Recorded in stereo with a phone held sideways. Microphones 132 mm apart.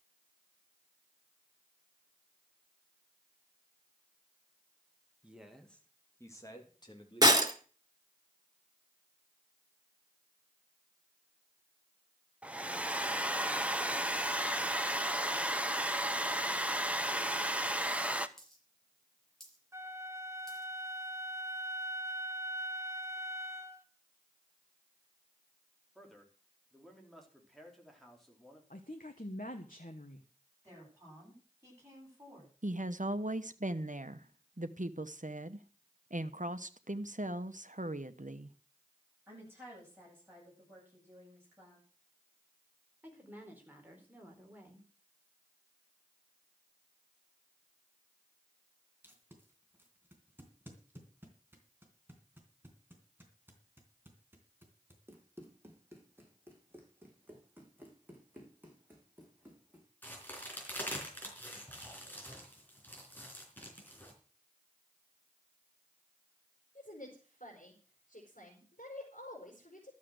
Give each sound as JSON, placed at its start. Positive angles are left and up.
{"t": 5.2, "sound": "a man speaking", "side_deg": -10, "distance_m": 2.0}
{"t": 7.2, "sound": "breaking glass", "side_deg": -25, "distance_m": 1.8}
{"t": 12.4, "sound": "a hair dryer", "side_deg": -10, "distance_m": 0.8}
{"t": 18.4, "sound": "a dropped coin", "side_deg": 5, "distance_m": 5.0}
{"t": 19.7, "sound": "a flute", "side_deg": -20, "distance_m": 0.9}
{"t": 25.9, "sound": "a man speaking", "side_deg": 0, "distance_m": 3.5}
{"t": 28.7, "sound": "a woman speaking", "side_deg": 90, "distance_m": 1.1}
{"t": 30.6, "sound": "a woman speaking", "side_deg": -20, "distance_m": 9.5}
{"t": 32.6, "sound": "a woman speaking", "side_deg": -70, "distance_m": 0.9}
{"t": 39.3, "sound": "a woman speaking", "side_deg": -15, "distance_m": 9.5}
{"t": 43.0, "sound": "a woman speaking", "side_deg": -15, "distance_m": 4.0}
{"t": 49.0, "sound": "tape being pulled", "side_deg": -15, "distance_m": 3.0}
{"t": 55.1, "sound": "running footsteps", "side_deg": -15, "distance_m": 3.0}
{"t": 60.0, "sound": "a crack", "side_deg": 15, "distance_m": 4.0}
{"t": 66.8, "sound": "a woman speaking", "side_deg": 75, "distance_m": 4.5}